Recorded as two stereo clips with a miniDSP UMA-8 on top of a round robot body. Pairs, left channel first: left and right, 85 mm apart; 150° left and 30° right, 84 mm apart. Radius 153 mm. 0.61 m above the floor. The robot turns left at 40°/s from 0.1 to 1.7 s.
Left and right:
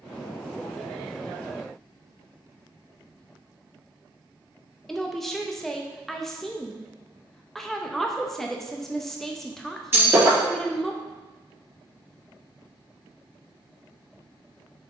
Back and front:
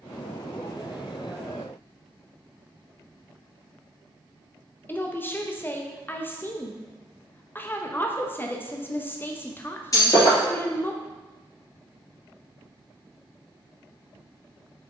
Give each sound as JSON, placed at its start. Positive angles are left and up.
{"t": 4.9, "sound": "a woman speaking", "azimuth_deg": 170, "distance_m": 0.8}
{"t": 9.9, "sound": "breaking glass", "azimuth_deg": -160, "distance_m": 3.0}